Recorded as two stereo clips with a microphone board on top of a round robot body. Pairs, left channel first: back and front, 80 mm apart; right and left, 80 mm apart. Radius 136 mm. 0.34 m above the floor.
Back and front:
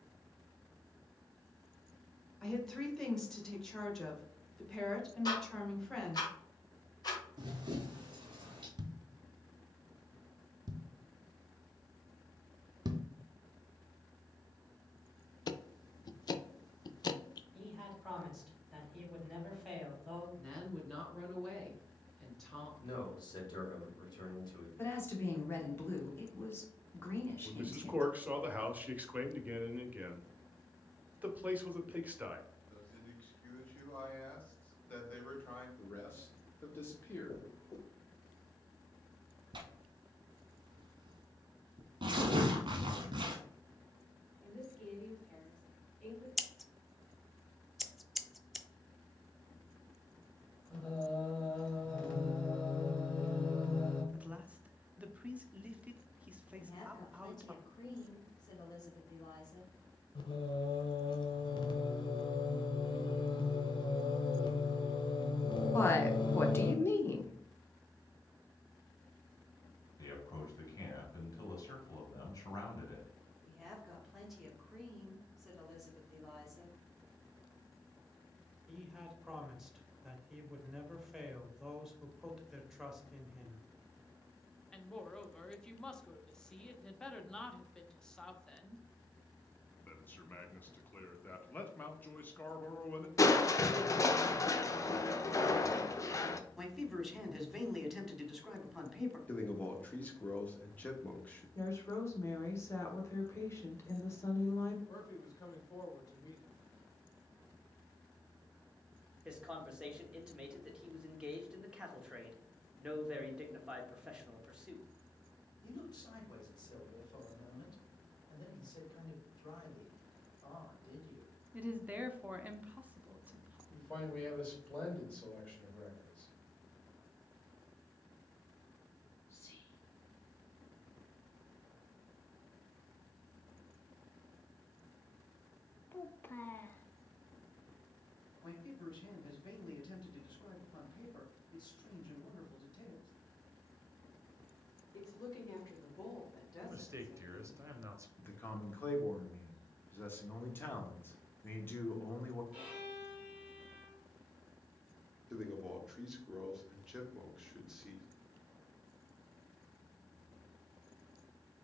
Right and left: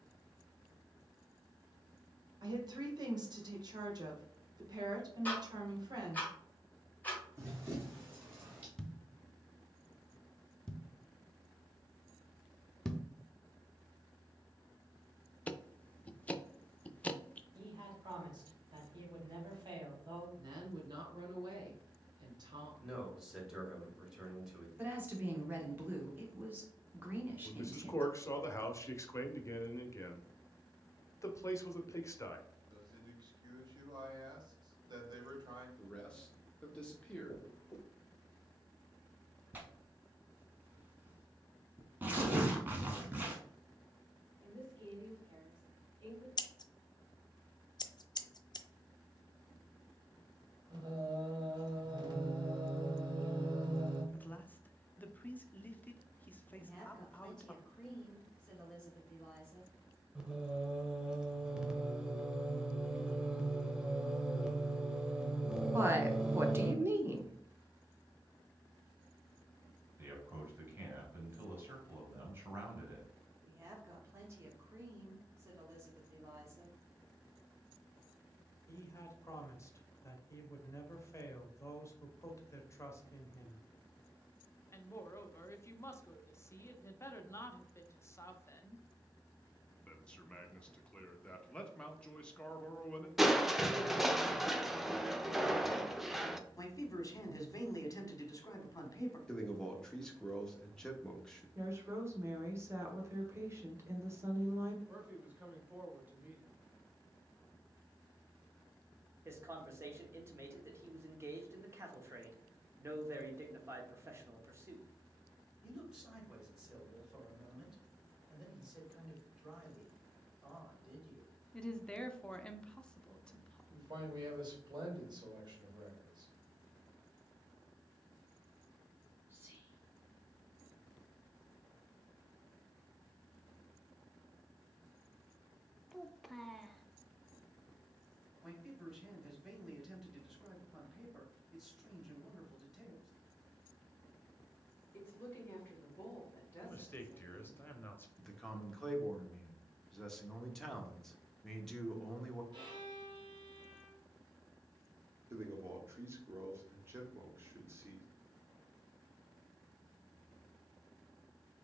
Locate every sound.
2.4 s a woman speaking: 95° left, 1.7 m
5.2 s ticking: 155° right, 1.7 m
7.4 s running footsteps: 35° left, 1.0 m; by 8.7 s 25° left, 1.7 m
8.8 s a thud: 10° right, 0.7 m
15.5 s ticking: 160° right, 0.5 m
17.5 s a man speaking: 85° left, 2.5 m
20.4 s a woman speaking: 95° left, 1.5 m
22.8 s a man speaking: straight behind, 2.5 m
24.8 s a woman speaking: 140° left, 1.7 m
27.4 s a man speaking: 60° right, 1.0 m
32.7 s a man speaking: 110° left, 1.9 m
35.8 s a man speaking: 150° right, 1.0 m
37.3 s a dropped coin: 140° right, 1.0 m
39.5 s tearing paper: 20° left, 0.7 m
44.4 s a woman speaking: 95° left, 2.5 m
46.4 s scissors: 90° right, 0.6 m
50.7 s singing: 105° left, 2.5 m
54.1 s a man speaking: 50° right, 0.8 m
56.5 s a woman speaking: 165° right, 1.9 m
60.1 s singing: 170° left, 0.8 m
65.7 s a woman speaking: 135° left, 1.1 m
70.0 s a man speaking: 150° left, 2.5 m
73.4 s a woman speaking: 85° left, 1.4 m
78.7 s a man speaking: 85° right, 1.4 m
84.7 s a woman speaking: 105° right, 0.9 m
89.9 s a man speaking: 150° right, 0.8 m
93.2 s crushing: 175° left, 0.8 m
96.6 s a man speaking: 90° right, 1.6 m
99.3 s a man speaking: 155° right, 1.1 m
101.5 s a woman speaking: 135° left, 1.6 m
104.9 s a man speaking: 155° left, 1.4 m
109.2 s a man speaking: 70° left, 1.3 m
115.6 s a man speaking: 175° left, 2.5 m
121.5 s a woman speaking: 30° right, 0.8 m
123.7 s a man speaking: 100° left, 2.5 m
129.3 s whispering: 140° left, 1.2 m
135.9 s a child speaking: 175° right, 0.6 m
138.4 s a man speaking: straight behind, 2.5 m
144.9 s a woman speaking: 150° right, 1.6 m
146.6 s a man speaking: 35° right, 1.1 m
148.2 s a man speaking: 165° right, 1.3 m
152.5 s a violin: 75° left, 1.9 m
155.3 s a man speaking: 75° left, 1.4 m